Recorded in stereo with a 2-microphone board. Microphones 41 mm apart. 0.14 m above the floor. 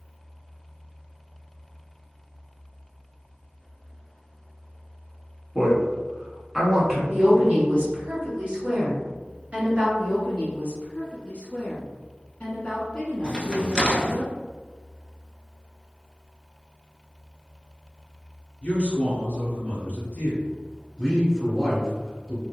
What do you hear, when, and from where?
5.5 s a man speaking: 10° right (ahead or behind), 1.2 m
7.1 s a woman speaking: 35° right (ahead or behind), 1.7 m
10.0 s a woman speaking: 25° left (ahead or behind), 1.2 m
13.2 s a crack: 20° right (ahead or behind), 0.7 m
18.6 s a man speaking: 35° left (ahead or behind), 1.4 m
21.0 s a man speaking: 10° right (ahead or behind), 1.8 m